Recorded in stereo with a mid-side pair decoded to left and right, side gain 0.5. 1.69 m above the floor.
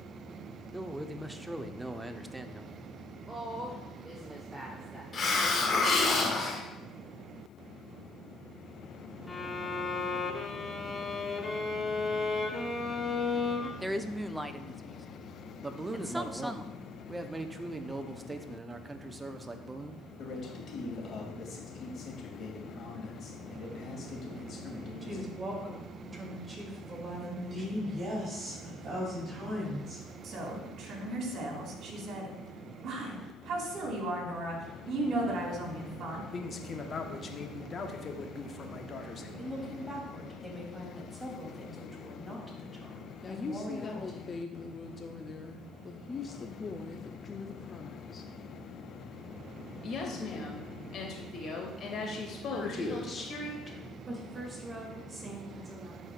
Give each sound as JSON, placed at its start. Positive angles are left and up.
{"t": 0.7, "sound": "a man speaking", "azimuth_deg": -15, "distance_m": 0.7}
{"t": 3.3, "sound": "a woman speaking", "azimuth_deg": -15, "distance_m": 1.2}
{"t": 5.1, "sound": "a hiss", "azimuth_deg": 35, "distance_m": 1.5}
{"t": 9.3, "sound": "a violin", "azimuth_deg": 15, "distance_m": 0.9}
{"t": 13.8, "sound": "a woman speaking", "azimuth_deg": -10, "distance_m": 0.6}
{"t": 15.6, "sound": "a man speaking", "azimuth_deg": -20, "distance_m": 0.8}
{"t": 20.2, "sound": "a man speaking", "azimuth_deg": 45, "distance_m": 2.5}
{"t": 25.0, "sound": "a woman speaking", "azimuth_deg": -20, "distance_m": 2.5}
{"t": 27.2, "sound": "a woman speaking", "azimuth_deg": -50, "distance_m": 3.0}
{"t": 30.2, "sound": "a woman speaking", "azimuth_deg": -60, "distance_m": 2.5}
{"t": 36.3, "sound": "a man speaking", "azimuth_deg": 40, "distance_m": 1.1}
{"t": 39.4, "sound": "a woman speaking", "azimuth_deg": 5, "distance_m": 3.0}
{"t": 43.2, "sound": "a woman speaking", "azimuth_deg": 30, "distance_m": 0.7}
{"t": 49.8, "sound": "a woman speaking", "azimuth_deg": 50, "distance_m": 2.5}
{"t": 52.5, "sound": "a man speaking", "azimuth_deg": 30, "distance_m": 1.5}
{"t": 54.1, "sound": "a woman speaking", "azimuth_deg": -35, "distance_m": 2.0}